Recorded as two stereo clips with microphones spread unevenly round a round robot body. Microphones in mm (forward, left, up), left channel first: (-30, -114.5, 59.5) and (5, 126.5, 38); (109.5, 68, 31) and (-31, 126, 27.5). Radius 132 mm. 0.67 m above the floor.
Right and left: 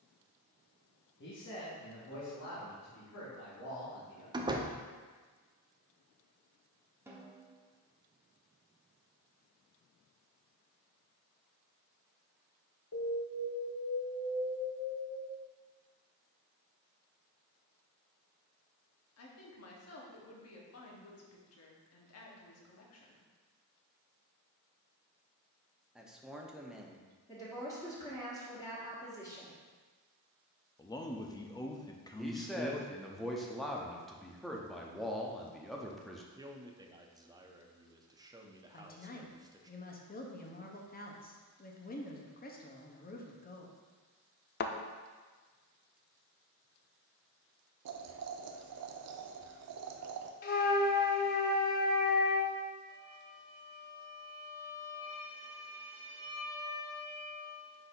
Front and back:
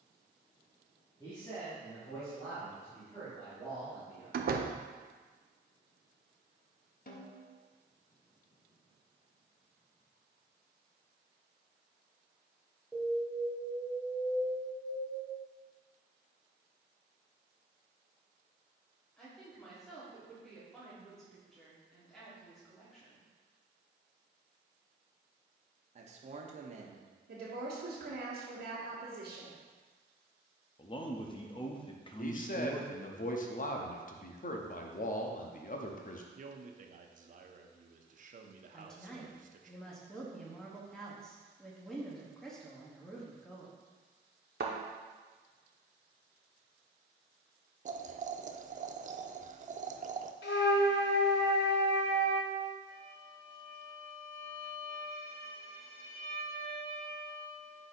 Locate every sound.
1.2 s a man speaking: 75° right, 1.4 m; by 4.2 s 105° right, 3.5 m
4.3 s a door slam: 150° left, 0.6 m
7.1 s a snare drum: 5° left, 1.0 m
12.9 s an alarm: 115° right, 1.8 m
19.2 s a woman speaking: 110° right, 1.4 m
25.9 s a man speaking: 165° left, 0.9 m
27.3 s a woman speaking: 175° right, 1.5 m
30.8 s a man speaking: 30° right, 0.6 m
32.2 s a man speaking: 5° right, 0.7 m
36.4 s a man speaking: 150° left, 0.8 m
38.7 s a woman speaking: 110° right, 1.0 m
44.6 s a thud: 150° right, 0.5 m
47.9 s boiling: 110° left, 0.6 m
50.4 s a flute: 45° right, 0.6 m
52.9 s a violin: 130° right, 2.5 m